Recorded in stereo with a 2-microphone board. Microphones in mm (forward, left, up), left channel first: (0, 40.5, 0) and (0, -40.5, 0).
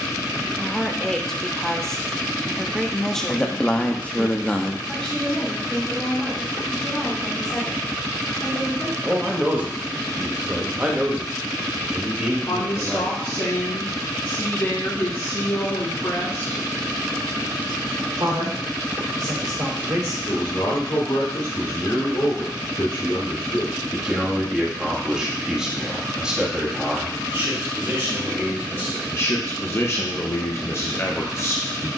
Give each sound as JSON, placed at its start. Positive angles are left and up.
{"t": 0.6, "sound": "a woman speaking", "side_deg": 5, "distance_m": 0.5}
{"t": 3.3, "sound": "a man speaking", "side_deg": 20, "distance_m": 0.5}
{"t": 4.9, "sound": "a woman speaking", "side_deg": 15, "distance_m": 1.3}
{"t": 9.0, "sound": "a man speaking", "side_deg": -20, "distance_m": 1.0}
{"t": 12.5, "sound": "a woman speaking", "side_deg": 45, "distance_m": 1.4}
{"t": 18.2, "sound": "a man speaking", "side_deg": -55, "distance_m": 2.0}
{"t": 20.3, "sound": "a man speaking", "side_deg": 60, "distance_m": 1.9}
{"t": 23.9, "sound": "a man speaking", "side_deg": -10, "distance_m": 1.3}
{"t": 27.3, "sound": "a man speaking", "side_deg": -30, "distance_m": 1.9}
{"t": 29.1, "sound": "a man speaking", "side_deg": 35, "distance_m": 0.6}